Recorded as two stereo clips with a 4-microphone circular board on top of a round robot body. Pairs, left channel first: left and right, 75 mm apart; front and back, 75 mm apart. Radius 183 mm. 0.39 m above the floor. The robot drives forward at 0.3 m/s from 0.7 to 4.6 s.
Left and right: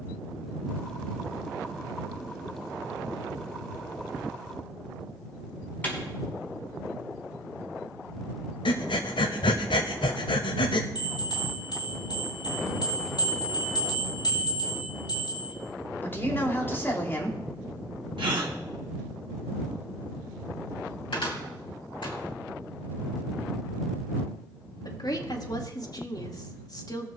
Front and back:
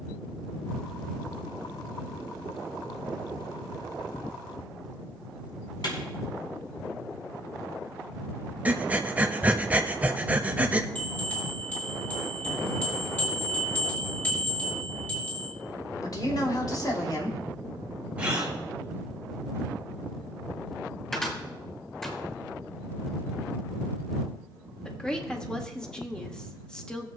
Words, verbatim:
Do you know how to settle him? But great as was his genius, still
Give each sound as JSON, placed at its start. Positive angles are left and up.
{"t": 5.8, "sound": "a clap", "azimuth_deg": 20, "distance_m": 5.0}
{"t": 8.7, "sound": "breathing", "azimuth_deg": 105, "distance_m": 0.5}
{"t": 10.9, "sound": "a bell", "azimuth_deg": 65, "distance_m": 6.5}
{"t": 16.0, "sound": "a man speaking", "azimuth_deg": 30, "distance_m": 2.5}
{"t": 18.2, "sound": "a gasp", "azimuth_deg": -105, "distance_m": 1.8}
{"t": 21.1, "sound": "a cupboard door", "azimuth_deg": 85, "distance_m": 3.5}
{"t": 24.9, "sound": "a woman speaking", "azimuth_deg": 80, "distance_m": 1.9}